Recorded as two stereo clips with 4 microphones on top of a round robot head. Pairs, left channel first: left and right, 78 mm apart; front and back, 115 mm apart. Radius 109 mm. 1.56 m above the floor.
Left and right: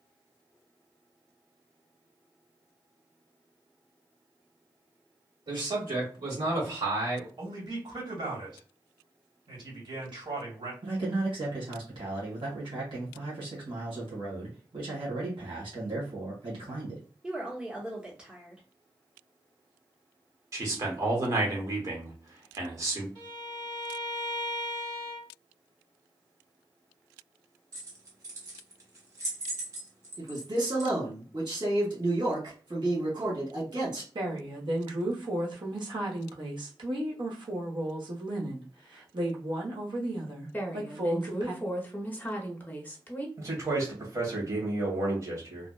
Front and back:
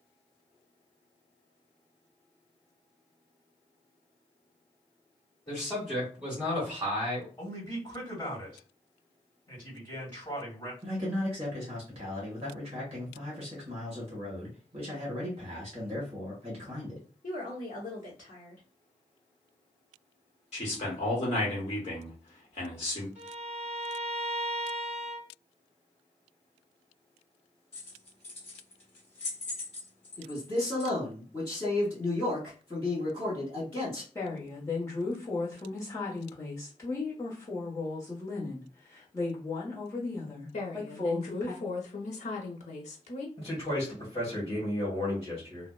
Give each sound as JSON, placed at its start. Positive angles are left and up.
{"t": 5.5, "sound": "a man speaking", "azimuth_deg": -75, "distance_m": 1.6}
{"t": 7.4, "sound": "a man speaking", "azimuth_deg": -75, "distance_m": 1.8}
{"t": 10.8, "sound": "a man speaking", "azimuth_deg": -130, "distance_m": 1.1}
{"t": 17.2, "sound": "a woman speaking", "azimuth_deg": -15, "distance_m": 0.9}
{"t": 20.5, "sound": "a man speaking", "azimuth_deg": -45, "distance_m": 1.1}
{"t": 23.1, "sound": "a violin", "azimuth_deg": -100, "distance_m": 1.7}
{"t": 27.7, "sound": "keys jangling", "azimuth_deg": -45, "distance_m": 0.8}
{"t": 30.2, "sound": "a man speaking", "azimuth_deg": -70, "distance_m": 2.0}
{"t": 34.1, "sound": "a woman speaking", "azimuth_deg": -70, "distance_m": 0.9}
{"t": 40.5, "sound": "a woman speaking", "azimuth_deg": 20, "distance_m": 0.6}
{"t": 43.4, "sound": "a man speaking", "azimuth_deg": -50, "distance_m": 1.3}